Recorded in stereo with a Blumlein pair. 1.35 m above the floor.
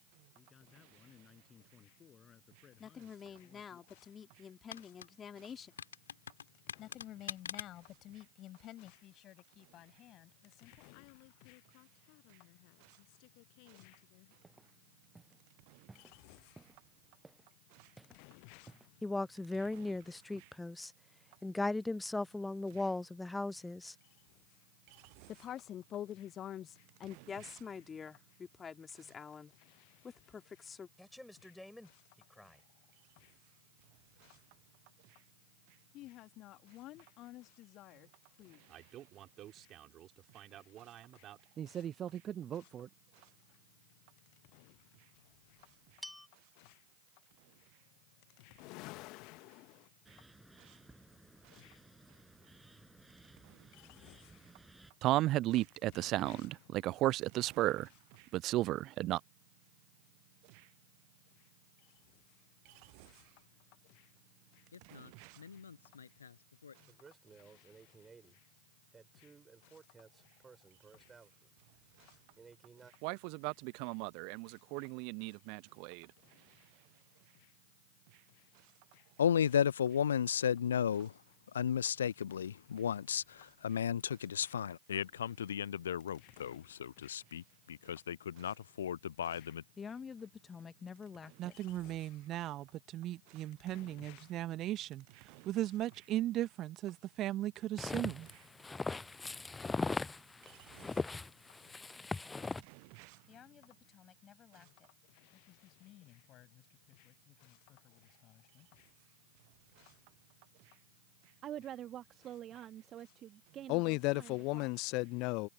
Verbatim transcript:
We got that one in nineteen twenty-four at the Fred Nothing remained now but to meet the impending examination. Nothing remained now but to meet the impending. Be sure to keep on hand the simple. I only put a cocked hat on their heads and stick a cane into their head. He walked very near the street posts and guided himself along the walls of the houses. The parson folded his arms and... Yes, my dear, replied Missus Allen, with perfect sur... Catch him, Mister Damon, he cried. He has not one honest desire to plead. I don't want those scoundrels to find out what I am about. He said he felt he couldn't vote for it. Tom had leaped at the sound, like a horse at the spur, but Silver had not. If not, many months might pass before it... The grist mills in eighteen eighty had two and four-tenths person per establishment. In eighteen ninety... Wife was about to become a mother and was accordingly in need of magical aid. Only that if a woman said no, unmistakably, once... a man took it as final. They had come to the end of their rope, though, so to speak, because they could not afford to buy them. The Army of the Potomac never lacked. Nothing remained now but to meet the impending examination with as much indifference as the family could assume. The Army of the Potomac never lacked it. What does this mean? Inquired Mister Pickwick, looking at Flipper with astonishment. I would rather walk slowly on so as to gain... Only that if a woman said no...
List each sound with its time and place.
0.3 s a man speaking: 20° left; by 3.8 s 30° left
2.8 s a woman speaking: 25° left
4.7 s tapping: 65° left
6.8 s a woman speaking: 35° left
9.0 s a woman speaking: 35° left
10.9 s a woman speaking: 45° left
14.4 s footsteps: 5° right
19.0 s a woman speaking: 10° left
25.3 s a woman speaking: 30° left
27.3 s a woman speaking: 20° left
31.0 s a man speaking: 5° left
35.9 s a woman speaking: 35° left
38.7 s a man speaking: 30° right
41.6 s a man speaking: 25° right
46.0 s a bell: 5° left
48.6 s a whoosh: 40° left
50.0 s a bird: 5° right
55.0 s a man speaking: 35° right
64.7 s a man speaking: 70° left
66.9 s a man speaking: 15° right
73.0 s a man speaking: 45° right
79.2 s a man speaking: 65° left
84.9 s a man speaking: 65° left
89.8 s a woman speaking: 20° left
91.4 s a woman speaking: 35° right
97.8 s footsteps: 10° left
103.3 s a woman speaking: 25° left
105.3 s a man speaking: 35° left
111.4 s a woman speaking: 30° right
113.7 s a man speaking: 40° left